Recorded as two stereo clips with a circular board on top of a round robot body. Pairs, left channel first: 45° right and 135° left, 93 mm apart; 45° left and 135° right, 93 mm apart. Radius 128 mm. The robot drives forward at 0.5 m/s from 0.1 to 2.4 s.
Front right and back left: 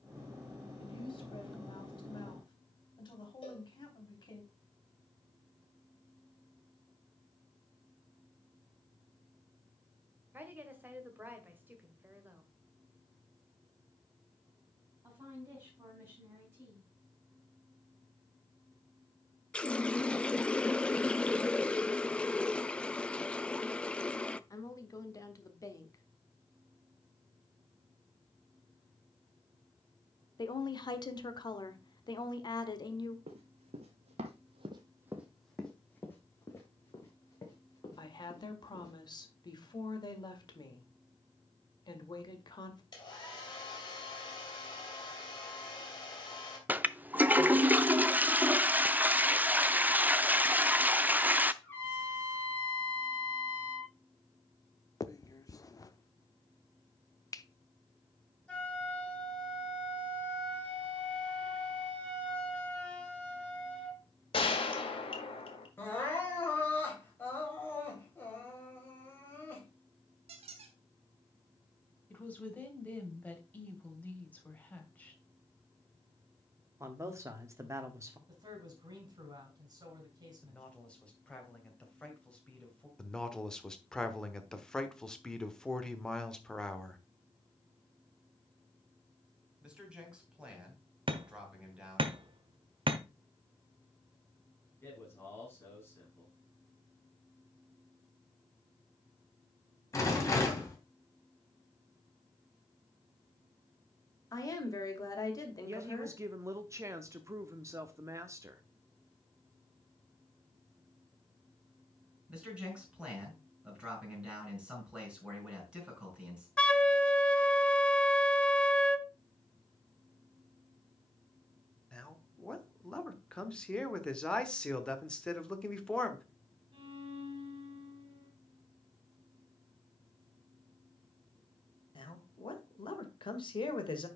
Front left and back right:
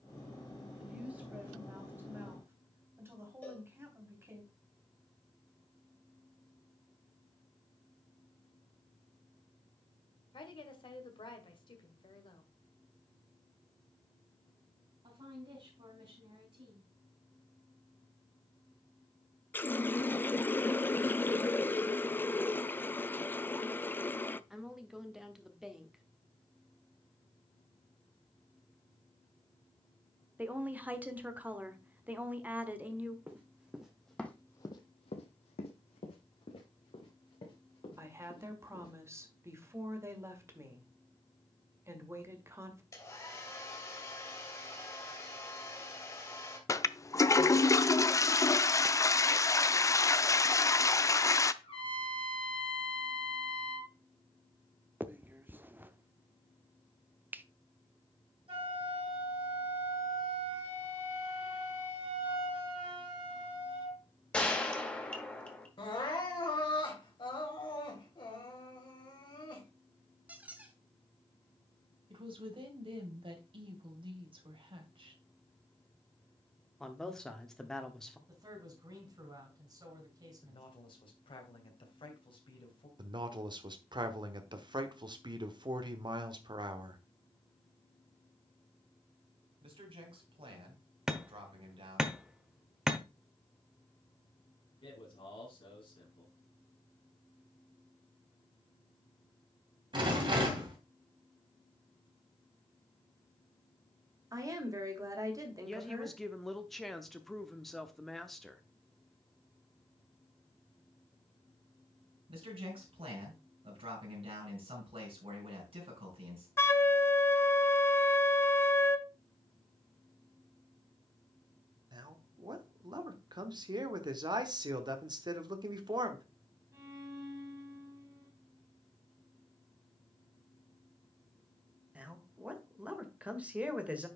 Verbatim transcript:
News spread from mouth to mouth until the whole encampment became Try to get a sight of the bride by stooping very low. A fine dish for a missionary tea. I'm only going down to the bank. They only heightened her color. They only added a new... I had their promise before they left me and waited conf... It was within them that evil deeds were hatched. On both sides, the battle was fought. The third was green throughout, and so were the casements. The Nautilus was traveling at the frightful speed of fo- The Nautilus was traveling at the frightful speed of forty miles per hour. Mister Jenks' plan, dropping him down. It was all so simple. I am very glad I did think of her. And yet he was given little chance to prove himself the master. Mister Jenks' plan of dropping him down in some place where he would have difficulty in... Now, what lover comes here with his eyes sealed up instead of looking before him? Now, what lover comes here with his...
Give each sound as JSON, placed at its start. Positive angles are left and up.
{"t": 0.8, "sound": "a woman speaking", "azimuth_deg": -60, "distance_m": 3.0}
{"t": 3.4, "sound": "a cowbell", "azimuth_deg": -25, "distance_m": 2.5}
{"t": 10.3, "sound": "a woman speaking", "azimuth_deg": 65, "distance_m": 1.8}
{"t": 15.0, "sound": "a woman speaking", "azimuth_deg": -160, "distance_m": 4.0}
{"t": 19.5, "sound": "a running tap", "azimuth_deg": 15, "distance_m": 0.6}
{"t": 24.5, "sound": "a woman speaking", "azimuth_deg": -55, "distance_m": 1.3}
{"t": 30.4, "sound": "a woman speaking", "azimuth_deg": -65, "distance_m": 1.3}
{"t": 33.3, "sound": "running footsteps", "azimuth_deg": 150, "distance_m": 1.4}
{"t": 38.0, "sound": "a woman speaking", "azimuth_deg": -80, "distance_m": 2.0}
{"t": 42.9, "sound": "a hair dryer", "azimuth_deg": -10, "distance_m": 3.5}
{"t": 46.7, "sound": "a toilet flushing", "azimuth_deg": 70, "distance_m": 0.6}
{"t": 51.6, "sound": "a trumpet", "azimuth_deg": 20, "distance_m": 2.5}
{"t": 55.0, "sound": "a finger snap", "azimuth_deg": -75, "distance_m": 0.7}
{"t": 58.5, "sound": "a flute", "azimuth_deg": -125, "distance_m": 5.0}
{"t": 64.3, "sound": "a gunshot", "azimuth_deg": -30, "distance_m": 2.0}
{"t": 65.8, "sound": "crying", "azimuth_deg": 20, "distance_m": 3.5}
{"t": 70.3, "sound": "a squeak", "azimuth_deg": 150, "distance_m": 0.6}
{"t": 72.1, "sound": "a woman speaking", "azimuth_deg": -120, "distance_m": 2.0}
{"t": 76.8, "sound": "a man speaking", "azimuth_deg": 125, "distance_m": 1.6}
{"t": 78.3, "sound": "a man speaking", "azimuth_deg": 180, "distance_m": 4.0}
{"t": 80.4, "sound": "a man speaking", "azimuth_deg": 30, "distance_m": 3.0}
{"t": 83.0, "sound": "a man speaking", "azimuth_deg": -125, "distance_m": 1.3}
{"t": 89.6, "sound": "a man speaking", "azimuth_deg": -145, "distance_m": 3.0}
{"t": 91.1, "sound": "hammering", "azimuth_deg": 140, "distance_m": 1.2}
{"t": 94.8, "sound": "a man speaking", "azimuth_deg": 20, "distance_m": 3.5}
{"t": 99.9, "sound": "a rattle", "azimuth_deg": -105, "distance_m": 3.0}
{"t": 104.3, "sound": "a woman speaking", "azimuth_deg": -90, "distance_m": 2.5}
{"t": 105.7, "sound": "a woman speaking", "azimuth_deg": 130, "distance_m": 1.0}
{"t": 112.3, "sound": "a man speaking", "azimuth_deg": -145, "distance_m": 4.5}
{"t": 116.6, "sound": "a flute", "azimuth_deg": 20, "distance_m": 0.7}
{"t": 121.9, "sound": "a man speaking", "azimuth_deg": -125, "distance_m": 1.4}
{"t": 126.7, "sound": "a violin", "azimuth_deg": 170, "distance_m": 3.0}
{"t": 131.9, "sound": "a man speaking", "azimuth_deg": -60, "distance_m": 1.7}